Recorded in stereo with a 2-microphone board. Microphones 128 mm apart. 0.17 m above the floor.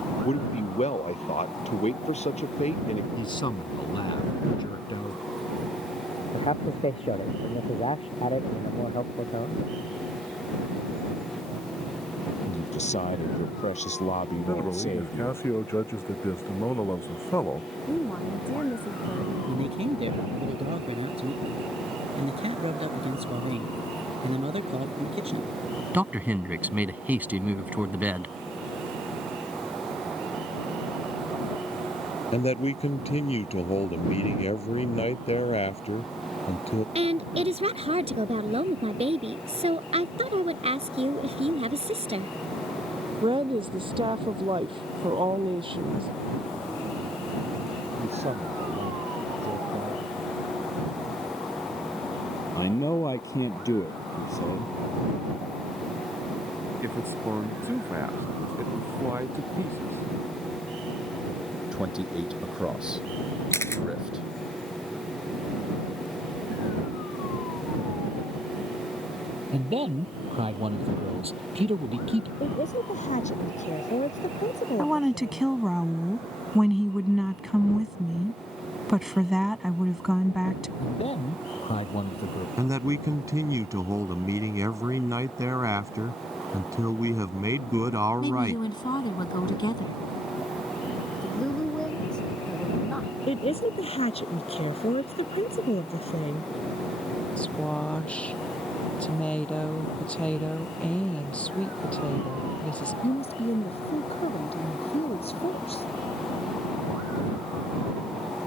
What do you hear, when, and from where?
0.2 s a man speaking: 65° left (ahead or behind)
3.1 s a man speaking: 45° left (ahead or behind)
6.3 s a man speaking: 55° left (ahead or behind)
12.4 s a man speaking: 70° left (ahead or behind)
14.5 s a man speaking: 20° left (ahead or behind)
17.9 s a woman speaking: 15° left (ahead or behind)
19.5 s a man speaking: 55° right (ahead or behind)
25.9 s a man speaking: 15° right (ahead or behind)
32.3 s a man speaking: 60° left (ahead or behind)
37.0 s a woman speaking: 60° right (ahead or behind)
43.2 s a woman speaking: 45° right (ahead or behind)
48.0 s a man speaking: 65° right (ahead or behind)
52.5 s a man speaking: 25° left (ahead or behind)
56.8 s a man speaking: 20° right (ahead or behind)
61.7 s a man speaking: 5° right (ahead or behind)
63.5 s a camera shutter: 20° left (ahead or behind)
69.5 s a man speaking: 55° right (ahead or behind)
72.4 s a woman speaking: 80° left
74.8 s a woman speaking: 5° right (ahead or behind)
80.8 s a man speaking: 55° left (ahead or behind)
82.6 s a man speaking: 30° right (ahead or behind)
88.2 s a woman speaking: 40° left (ahead or behind)
91.1 s a woman speaking: 5° left (ahead or behind)
93.3 s a woman speaking: 55° left (ahead or behind)
97.4 s a woman speaking: 10° left (ahead or behind)
103.0 s a woman speaking: 55° left (ahead or behind)